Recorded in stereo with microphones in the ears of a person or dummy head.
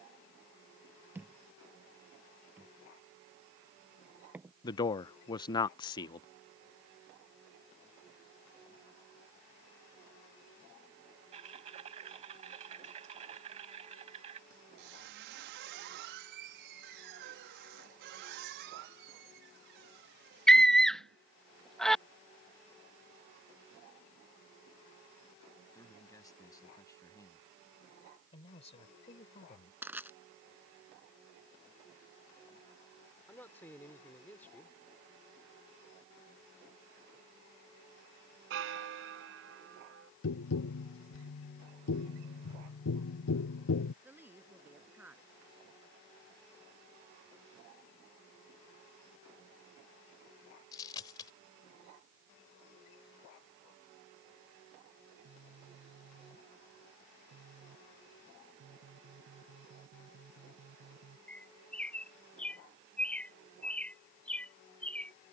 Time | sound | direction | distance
1.1 | a thud | 10° right (ahead or behind) | ?
4.6 | a man speaking | 30° left (ahead or behind) | ?
11.3 | typing on a keyboard | 40° right (ahead or behind) | ?
14.5 | a squeak | 60° right (ahead or behind) | ?
20.5 | a scream | 5° left (ahead or behind) | ?
25.7 | a man speaking | 20° left (ahead or behind) | ?
28.3 | a man speaking | 40° left (ahead or behind) | ?
29.8 | crushing | 10° right (ahead or behind) | ?
33.3 | a man speaking | 10° left (ahead or behind) | ?
38.5 | a bell | 80° right | ?
40.2 | tapping | 75° left (ahead or behind) | ?
44.0 | a woman speaking | 10° right (ahead or behind) | ?
50.7 | a dropped coin | 25° left (ahead or behind) | ?
55.0 | a phone buzzing | 60° right (ahead or behind) | ?
61.3 | a bird | 5° left (ahead or behind) | ?